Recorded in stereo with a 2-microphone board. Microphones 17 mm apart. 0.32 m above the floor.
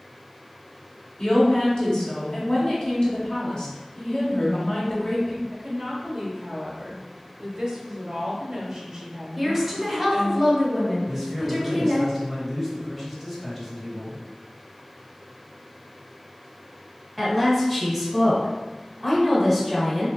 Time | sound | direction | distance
1.2 | a woman speaking | 45° left (ahead or behind) | 1.3 m
5.5 | a woman speaking | 45° right (ahead or behind) | 1.1 m
9.4 | a woman speaking | 15° right (ahead or behind) | 1.2 m
11.1 | a man speaking | centre (ahead or behind) | 1.7 m
17.2 | a woman speaking | centre (ahead or behind) | 1.1 m